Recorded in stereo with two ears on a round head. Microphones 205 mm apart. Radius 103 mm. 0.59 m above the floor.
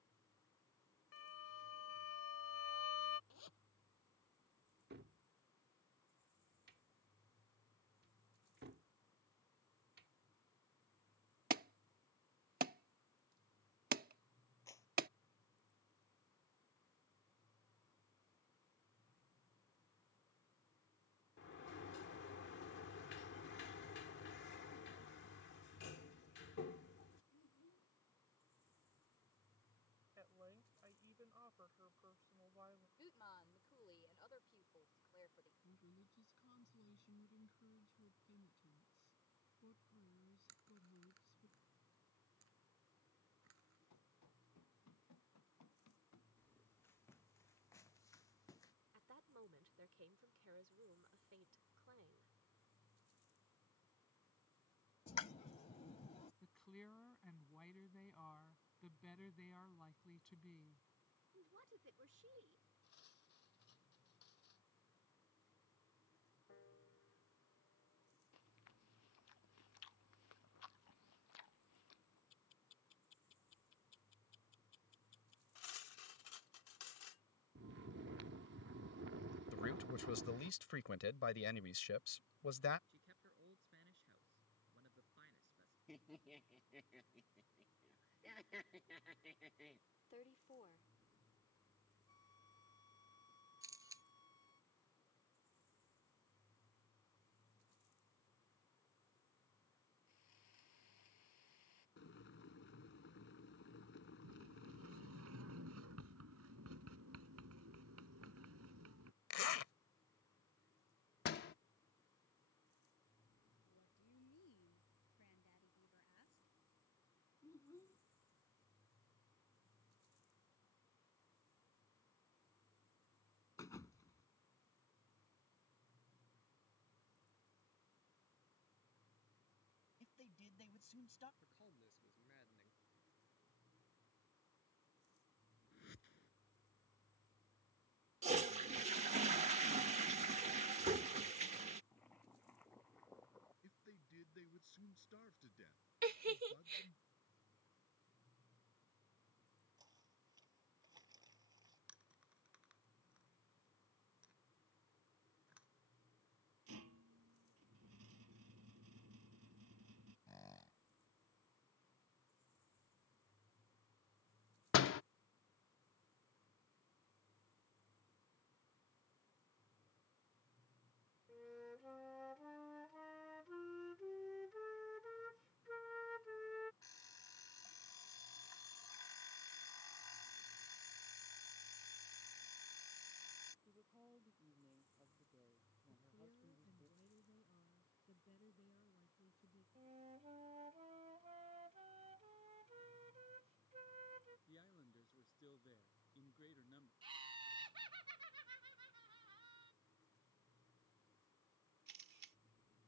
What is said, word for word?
At length, I even offered her personal violence. Gutmann, Mikuli, and other pupils declare for the... Her religious consolation would encourage her penitence. What prayers, what hopes, what... At that moment, there came from Kara's room a faint clang. The clearer and whiter they are, the better they are likely to be. And what if it were she? The route, which was the least frequented by the enemy's ships, was that... She kept her old Spanish house, one of the finest specimens. thirty-four. If they did, they would soon stop. Her calmness was maddening. If they did, they would soon starve to death. recalled the evening of the day when her husband was born. The whiter they are, the better they are likely to be. The islanders were still there, in greater numbers.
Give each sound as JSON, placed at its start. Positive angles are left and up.
{"t": 1.1, "sound": "a violin", "side_deg": 60}
{"t": 3.3, "sound": "a zipper", "side_deg": 65}
{"t": 4.9, "sound": "a cupboard door", "side_deg": -45}
{"t": 11.5, "sound": "an alarm", "side_deg": -40}
{"t": 14.7, "sound": "a clap", "side_deg": 15}
{"t": 21.4, "sound": "a sliding door", "side_deg": 50}
{"t": 27.3, "sound": "a child speaking", "side_deg": 85}
{"t": 30.2, "sound": "a woman speaking", "side_deg": -15}
{"t": 33.0, "sound": "a woman speaking", "side_deg": 20}
{"t": 35.6, "sound": "a woman speaking", "side_deg": 50}
{"t": 40.5, "sound": "chewing", "side_deg": -65}
{"t": 43.9, "sound": "running footsteps", "side_deg": 85}
{"t": 46.4, "sound": "footsteps", "side_deg": 10}
{"t": 48.9, "sound": "a woman speaking", "side_deg": -60}
{"t": 55.1, "sound": "a pop", "side_deg": 30}
{"t": 56.4, "sound": "a woman speaking", "side_deg": 0}
{"t": 61.3, "sound": "a woman speaking", "side_deg": -55}
{"t": 62.8, "sound": "cutlery clinking", "side_deg": 45}
{"t": 66.5, "sound": "a piano", "side_deg": 50}
{"t": 68.3, "sound": "chewing", "side_deg": 80}
{"t": 72.3, "sound": "ticking", "side_deg": 65}
{"t": 75.5, "sound": "cutlery clinking", "side_deg": 65}
{"t": 77.5, "sound": "snoring", "side_deg": -50}
{"t": 79.5, "sound": "a man speaking", "side_deg": 60}
{"t": 82.9, "sound": "a man speaking", "side_deg": -50}
{"t": 85.9, "sound": "laughter", "side_deg": 0}
{"t": 90.1, "sound": "a woman speaking", "side_deg": 30}
{"t": 92.1, "sound": "a flute", "side_deg": 15}
{"t": 93.6, "sound": "a camera shutter", "side_deg": -15}
{"t": 100.1, "sound": "sawing", "side_deg": 85}
{"t": 102.0, "sound": "boiling", "side_deg": 50}
{"t": 104.2, "sound": "a sliding door", "side_deg": -70}
{"t": 109.3, "sound": "a zipper", "side_deg": 70}
{"t": 111.2, "sound": "a door slam", "side_deg": 45}
{"t": 113.7, "sound": "a woman speaking", "side_deg": 75}
{"t": 117.4, "sound": "a child speaking", "side_deg": 10}
{"t": 123.6, "sound": "a thud", "side_deg": 15}
{"t": 130.0, "sound": "a man speaking", "side_deg": 30}
{"t": 131.4, "sound": "a man speaking", "side_deg": 50}
{"t": 135.7, "sound": "a whoosh", "side_deg": 45}
{"t": 138.2, "sound": "a toilet flushing", "side_deg": -30}
{"t": 141.9, "sound": "boiling", "side_deg": 5}
{"t": 143.6, "sound": "a man speaking", "side_deg": 55}
{"t": 146.0, "sound": "a giggle", "side_deg": -40}
{"t": 149.8, "sound": "knocking", "side_deg": -20}
{"t": 151.9, "sound": "chewing", "side_deg": -5}
{"t": 156.7, "sound": "a rattle", "side_deg": -70}
{"t": 160.3, "sound": "a squeak", "side_deg": 15}
{"t": 164.7, "sound": "a door slam", "side_deg": 60}
{"t": 171.3, "sound": "a flute", "side_deg": 0}
{"t": 176.8, "sound": "an alarm clock", "side_deg": 15}
{"t": 183.7, "sound": "a woman speaking", "side_deg": -5}
{"t": 185.9, "sound": "a woman speaking", "side_deg": 30}
{"t": 189.8, "sound": "a flute", "side_deg": -30}
{"t": 194.5, "sound": "a man speaking", "side_deg": 20}
{"t": 197.0, "sound": "laughter", "side_deg": -20}
{"t": 201.9, "sound": "a camera shutter", "side_deg": -45}